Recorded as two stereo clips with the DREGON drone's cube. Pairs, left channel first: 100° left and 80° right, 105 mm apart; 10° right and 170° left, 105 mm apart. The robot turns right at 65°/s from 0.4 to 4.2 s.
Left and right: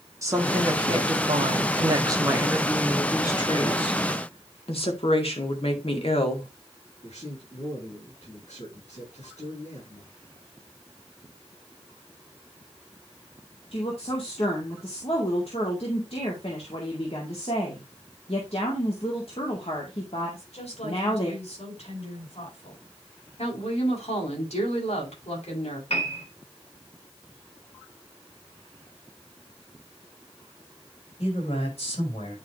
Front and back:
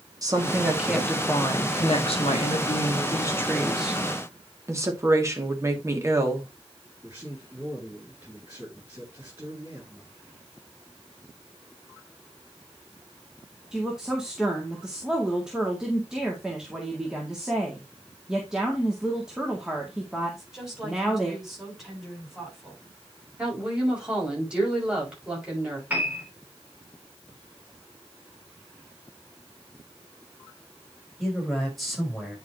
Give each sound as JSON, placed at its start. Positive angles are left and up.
{"t": 0.2, "sound": "a woman speaking", "azimuth_deg": -135, "distance_m": 1.9}
{"t": 7.0, "sound": "a man speaking", "azimuth_deg": 100, "distance_m": 6.5}
{"t": 13.7, "sound": "a woman speaking", "azimuth_deg": 85, "distance_m": 1.9}
{"t": 20.3, "sound": "a woman speaking", "azimuth_deg": 80, "distance_m": 6.5}
{"t": 23.4, "sound": "a woman speaking", "azimuth_deg": 90, "distance_m": 6.0}
{"t": 25.9, "sound": "a piano", "azimuth_deg": 95, "distance_m": 3.5}
{"t": 31.2, "sound": "a man speaking", "azimuth_deg": 80, "distance_m": 5.5}